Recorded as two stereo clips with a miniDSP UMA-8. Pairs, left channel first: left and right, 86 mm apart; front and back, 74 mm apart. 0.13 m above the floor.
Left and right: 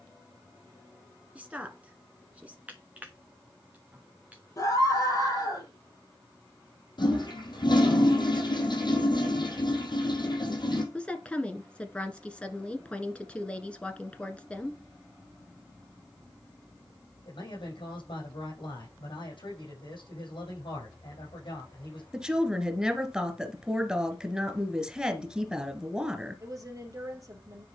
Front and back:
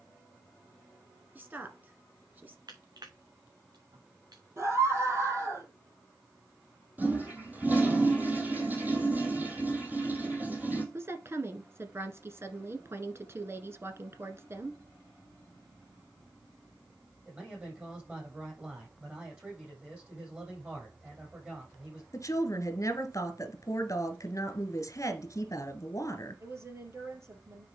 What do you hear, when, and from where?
1.4 s a woman speaking: 145° right, 1.6 m
2.7 s crushing: 165° right, 1.9 m
4.6 s a scream: 135° left, 4 m
7.0 s a toilet flushing: 115° left, 3 m
10.9 s a woman speaking: 160° left, 1.4 m
17.2 s a man speaking: 110° left, 6 m
22.1 s a woman speaking: 15° right, 1.8 m
26.4 s a woman speaking: 135° right, 3 m